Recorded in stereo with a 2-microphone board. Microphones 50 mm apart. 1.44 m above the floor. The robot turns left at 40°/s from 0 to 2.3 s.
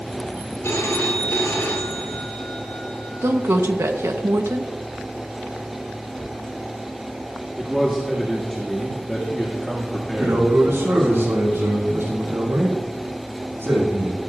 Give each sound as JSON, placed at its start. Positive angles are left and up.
{"t": 0.6, "sound": "a phone ringing", "azimuth_deg": 110, "distance_m": 2.5}
{"t": 3.2, "sound": "a woman speaking", "side_deg": -70, "distance_m": 1.4}
{"t": 7.6, "sound": "a man speaking", "side_deg": 5, "distance_m": 1.9}
{"t": 10.2, "sound": "a man speaking", "side_deg": -50, "distance_m": 8.0}